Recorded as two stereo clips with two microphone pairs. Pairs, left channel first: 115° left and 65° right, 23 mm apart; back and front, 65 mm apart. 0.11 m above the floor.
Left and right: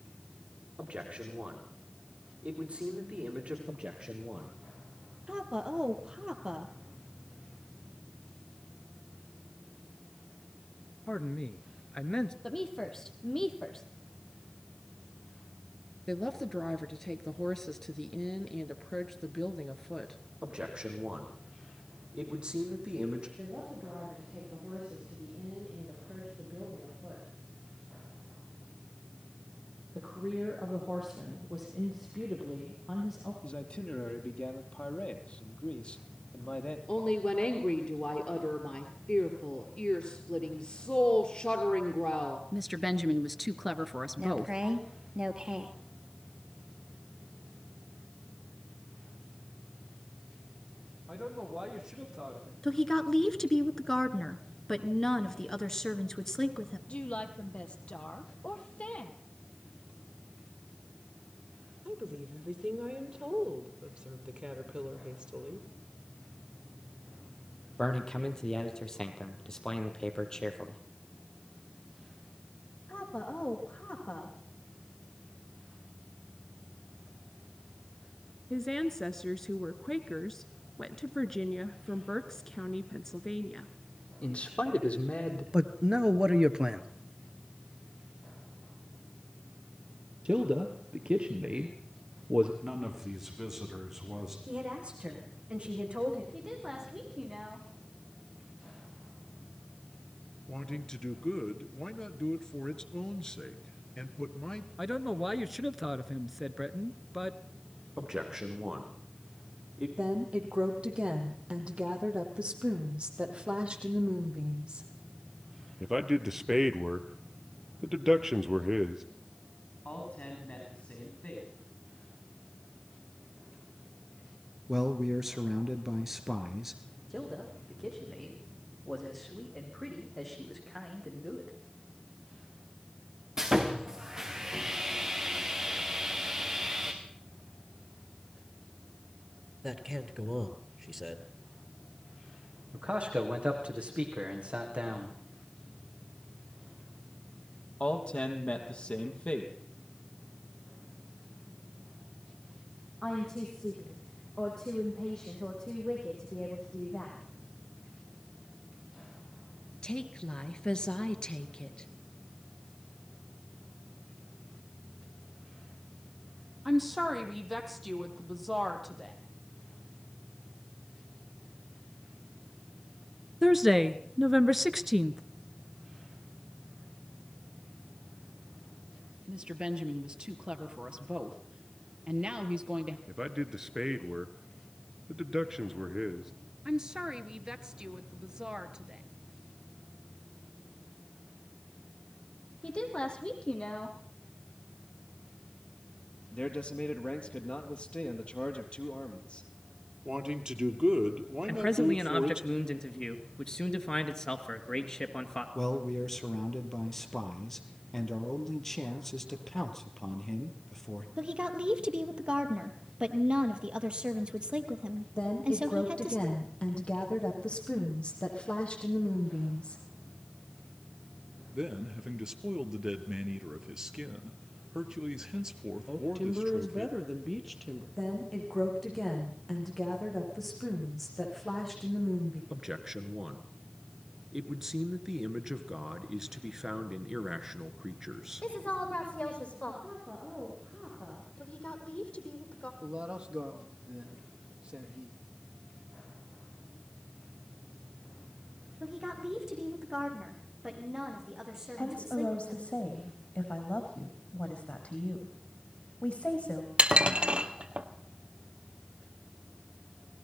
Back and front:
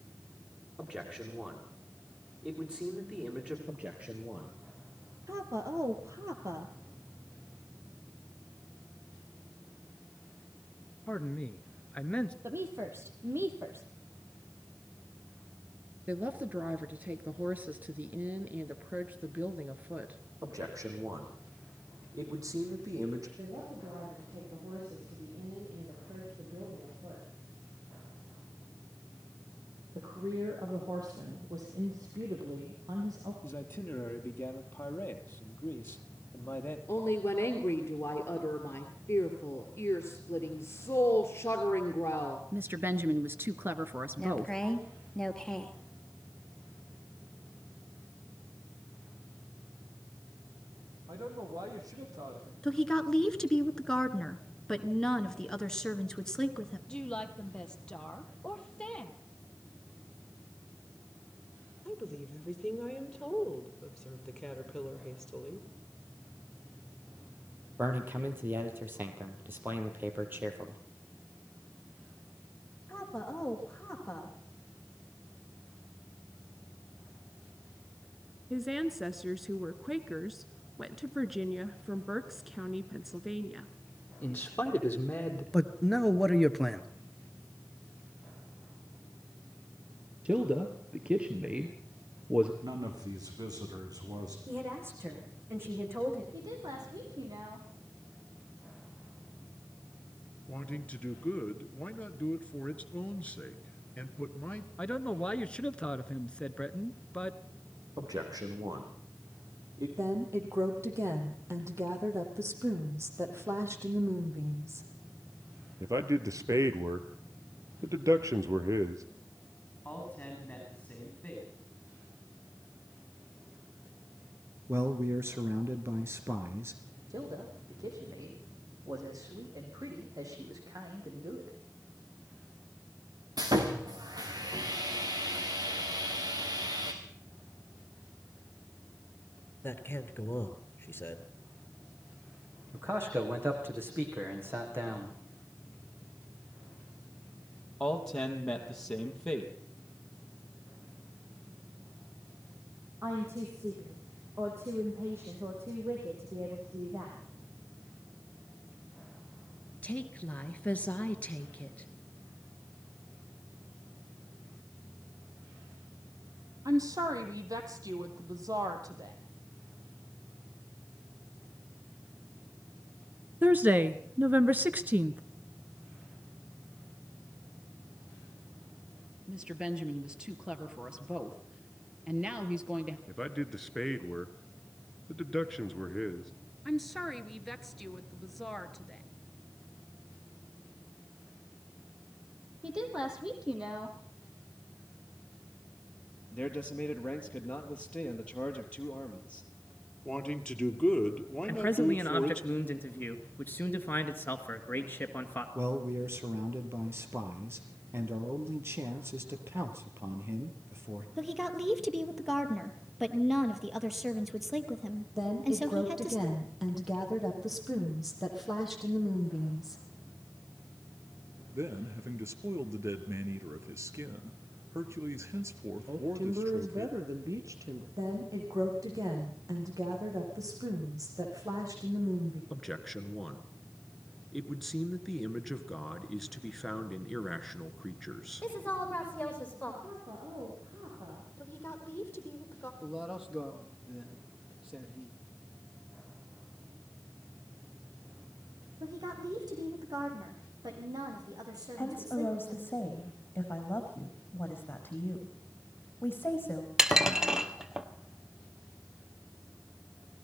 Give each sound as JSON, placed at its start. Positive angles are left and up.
{"t": 0.8, "sound": "a man speaking", "azimuth_deg": -70, "distance_m": 8.0}
{"t": 3.7, "sound": "a man speaking", "azimuth_deg": -60, "distance_m": 2.5}
{"t": 5.3, "sound": "a woman speaking", "azimuth_deg": -25, "distance_m": 3.0}
{"t": 11.1, "sound": "a man speaking", "azimuth_deg": 125, "distance_m": 1.2}
{"t": 12.4, "sound": "a woman speaking", "azimuth_deg": 50, "distance_m": 3.0}
{"t": 16.1, "sound": "a woman speaking", "azimuth_deg": 50, "distance_m": 2.0}
{"t": 20.4, "sound": "a man speaking", "azimuth_deg": -25, "distance_m": 6.0}
{"t": 23.4, "sound": "a woman speaking", "azimuth_deg": -15, "distance_m": 8.0}
{"t": 29.9, "sound": "a woman speaking", "azimuth_deg": 20, "distance_m": 4.5}
{"t": 33.4, "sound": "a man speaking", "azimuth_deg": 130, "distance_m": 2.5}
{"t": 36.9, "sound": "a woman speaking", "azimuth_deg": 145, "distance_m": 2.5}
{"t": 42.5, "sound": "a woman speaking", "azimuth_deg": 20, "distance_m": 1.4}
{"t": 44.2, "sound": "a woman speaking", "azimuth_deg": -100, "distance_m": 2.5}
{"t": 51.1, "sound": "a man speaking", "azimuth_deg": -5, "distance_m": 6.5}
{"t": 52.6, "sound": "a woman speaking", "azimuth_deg": 125, "distance_m": 1.7}
{"t": 56.9, "sound": "a woman speaking", "azimuth_deg": 110, "distance_m": 2.5}
{"t": 61.9, "sound": "a woman speaking", "azimuth_deg": -95, "distance_m": 3.5}
{"t": 67.8, "sound": "a man speaking", "azimuth_deg": 55, "distance_m": 3.5}
{"t": 72.9, "sound": "a woman speaking", "azimuth_deg": 105, "distance_m": 6.0}
{"t": 78.5, "sound": "a woman speaking", "azimuth_deg": 85, "distance_m": 1.1}
{"t": 84.2, "sound": "a man speaking", "azimuth_deg": 120, "distance_m": 4.5}
{"t": 85.5, "sound": "a man speaking", "azimuth_deg": -90, "distance_m": 1.5}
{"t": 90.2, "sound": "a man speaking", "azimuth_deg": -65, "distance_m": 2.0}
{"t": 92.6, "sound": "a man speaking", "azimuth_deg": 5, "distance_m": 6.0}
{"t": 94.5, "sound": "a woman speaking", "azimuth_deg": -50, "distance_m": 8.5}
{"t": 96.3, "sound": "a woman speaking", "azimuth_deg": 0, "distance_m": 7.0}
{"t": 100.5, "sound": "a man speaking", "azimuth_deg": 135, "distance_m": 1.6}
{"t": 104.8, "sound": "a man speaking", "azimuth_deg": -135, "distance_m": 1.1}
{"t": 108.0, "sound": "a man speaking", "azimuth_deg": -5, "distance_m": 5.5}
{"t": 110.0, "sound": "a woman speaking", "azimuth_deg": -40, "distance_m": 4.5}
{"t": 115.8, "sound": "a man speaking", "azimuth_deg": 0, "distance_m": 1.8}
{"t": 119.8, "sound": "a man speaking", "azimuth_deg": 115, "distance_m": 9.0}
{"t": 124.7, "sound": "a man speaking", "azimuth_deg": 0, "distance_m": 1.8}
{"t": 127.1, "sound": "a man speaking", "azimuth_deg": 25, "distance_m": 7.0}
{"t": 133.4, "sound": "sawing", "azimuth_deg": 0, "distance_m": 4.0}
{"t": 139.6, "sound": "a man speaking", "azimuth_deg": -135, "distance_m": 2.0}
{"t": 142.7, "sound": "a man speaking", "azimuth_deg": -50, "distance_m": 6.0}
{"t": 147.8, "sound": "a man speaking", "azimuth_deg": 105, "distance_m": 4.0}
{"t": 153.0, "sound": "a woman speaking", "azimuth_deg": 50, "distance_m": 5.0}
{"t": 159.8, "sound": "a woman speaking", "azimuth_deg": 125, "distance_m": 2.0}
{"t": 166.7, "sound": "a woman speaking", "azimuth_deg": 20, "distance_m": 3.5}
{"t": 173.4, "sound": "a woman speaking", "azimuth_deg": 0, "distance_m": 1.1}
{"t": 179.3, "sound": "a woman speaking", "azimuth_deg": -70, "distance_m": 2.5}
{"t": 183.1, "sound": "a man speaking", "azimuth_deg": -95, "distance_m": 1.5}
{"t": 186.7, "sound": "a woman speaking", "azimuth_deg": -90, "distance_m": 1.6}
{"t": 192.6, "sound": "a woman speaking", "azimuth_deg": 80, "distance_m": 5.0}
{"t": 196.3, "sound": "a man speaking", "azimuth_deg": 115, "distance_m": 3.5}
{"t": 200.1, "sound": "a man speaking", "azimuth_deg": -105, "distance_m": 2.5}
{"t": 201.5, "sound": "a man speaking", "azimuth_deg": 150, "distance_m": 2.0}
{"t": 205.6, "sound": "a man speaking", "azimuth_deg": 45, "distance_m": 3.0}
{"t": 211.2, "sound": "a woman speaking", "azimuth_deg": -85, "distance_m": 2.5}
{"t": 215.2, "sound": "a woman speaking", "azimuth_deg": 90, "distance_m": 5.0}
{"t": 221.5, "sound": "a man speaking", "azimuth_deg": -20, "distance_m": 2.0}
{"t": 225.9, "sound": "a woman speaking", "azimuth_deg": 25, "distance_m": 2.5}
{"t": 228.0, "sound": "a woman speaking", "azimuth_deg": 30, "distance_m": 7.5}
{"t": 232.5, "sound": "a man speaking", "azimuth_deg": -95, "distance_m": 1.9}
{"t": 238.4, "sound": "a woman speaking", "azimuth_deg": 115, "distance_m": 6.5}
{"t": 239.8, "sound": "a woman speaking", "azimuth_deg": 0, "distance_m": 6.5}
{"t": 241.4, "sound": "a woman speaking", "azimuth_deg": 120, "distance_m": 4.5}
{"t": 242.8, "sound": "a man speaking", "azimuth_deg": -80, "distance_m": 3.5}
{"t": 248.8, "sound": "a woman speaking", "azimuth_deg": -5, "distance_m": 6.5}
{"t": 251.8, "sound": "a woman speaking", "azimuth_deg": 125, "distance_m": 4.5}
{"t": 256.8, "sound": "dishes clattering", "azimuth_deg": -80, "distance_m": 1.6}